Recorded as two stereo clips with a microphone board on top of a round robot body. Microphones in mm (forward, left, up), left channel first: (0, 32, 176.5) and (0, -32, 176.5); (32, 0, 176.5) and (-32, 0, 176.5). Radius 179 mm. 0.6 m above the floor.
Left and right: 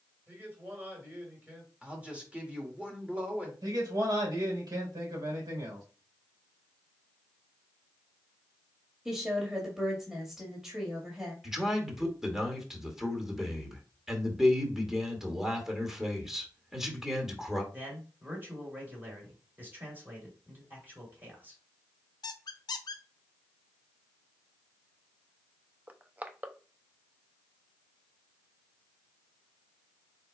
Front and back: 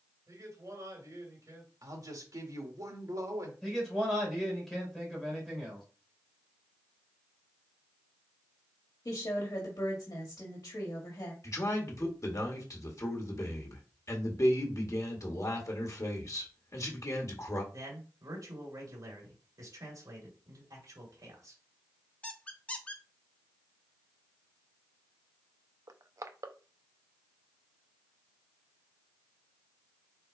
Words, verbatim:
He gets one idea and he can't. I'll just give you one blow and. He gets one idea and he can't think of anything else. He showed her the bird's nest in the tree overhead. She tried to put the knife to the throat of the babe, and the babe began to laugh in her face, and she began to cry. Then virtual regularity is translated into actual chaos.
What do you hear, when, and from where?
0.3 s a man speaking: 155° right, 2.5 m
1.8 s a man speaking: 160° right, 1.8 m
3.6 s a man speaking: 85° right, 3.5 m
9.1 s a woman speaking: 10° right, 1.9 m
11.4 s a man speaking: 10° right, 1.8 m
17.7 s a man speaking: 150° right, 2.5 m
22.2 s a squeak: 70° left, 0.5 m
25.9 s crushing: 155° right, 0.6 m